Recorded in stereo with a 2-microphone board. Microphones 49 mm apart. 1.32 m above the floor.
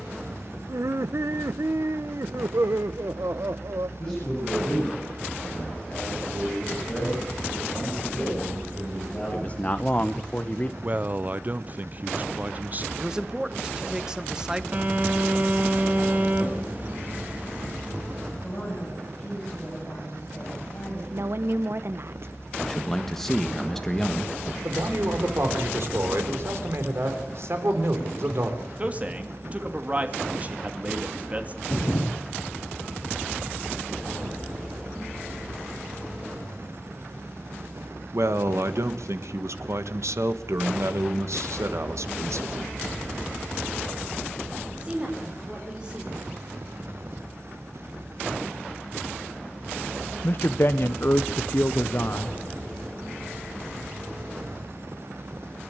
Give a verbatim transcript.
It was not long before he reached. Well, I don't think he was quite himself. It was important to make some disciples. No one knew more than that. I should like to see how Mister Young. The value of the property destroyed was estimated at several millions of dollars. So saying, he took up a rifle which he had laid at his bedside. Well, I don't think he was quite himself during that illness, said Alice pensively. See nothing. What do you see? Mister Benyon urged the fielder's on.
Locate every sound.
0.7 s laughter: 75° right (ahead or behind), 0.5 m
4.0 s a man speaking: 30° left (ahead or behind), 8 m
9.3 s a man speaking: 30° left (ahead or behind), 0.9 m
10.8 s a man speaking: 35° right (ahead or behind), 0.6 m
13.0 s a man speaking: 15° right (ahead or behind), 1.1 m
14.7 s a phone buzzing: 35° right (ahead or behind), 3 m
18.4 s a woman speaking: 40° left (ahead or behind), 9 m
21.1 s a woman speaking: 55° right (ahead or behind), 0.8 m
22.6 s a man speaking: 10° left (ahead or behind), 1.4 m
24.6 s a man speaking: 60° right (ahead or behind), 4 m
28.8 s a man speaking: 30° right (ahead or behind), 2.5 m
31.6 s a thud: 50° left (ahead or behind), 9.5 m
38.1 s a man speaking: 75° right (ahead or behind), 1.5 m
44.8 s a woman speaking: 15° right (ahead or behind), 4 m
50.2 s a man speaking: 50° left (ahead or behind), 0.8 m